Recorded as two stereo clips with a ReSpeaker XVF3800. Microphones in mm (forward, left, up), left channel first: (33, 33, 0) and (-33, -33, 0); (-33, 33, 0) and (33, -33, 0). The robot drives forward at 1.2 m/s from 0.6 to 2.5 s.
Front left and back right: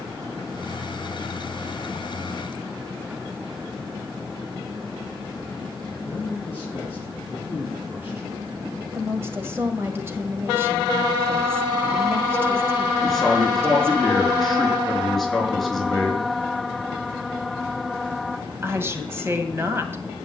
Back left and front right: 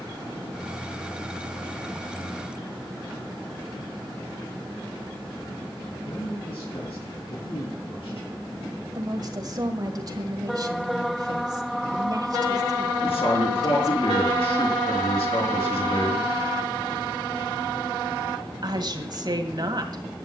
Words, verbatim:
The monster saw my determination on my face and gnashed his teeth. He saw me claw the air and shriek when he was helpless as a babe. I should say not.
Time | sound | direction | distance
6.0 | a man speaking | 150° left | 8.5 m
8.9 | a woman speaking | 75° right | 1.8 m
13.0 | a man speaking | 135° left | 4 m
18.6 | a woman speaking | 75° right | 1.9 m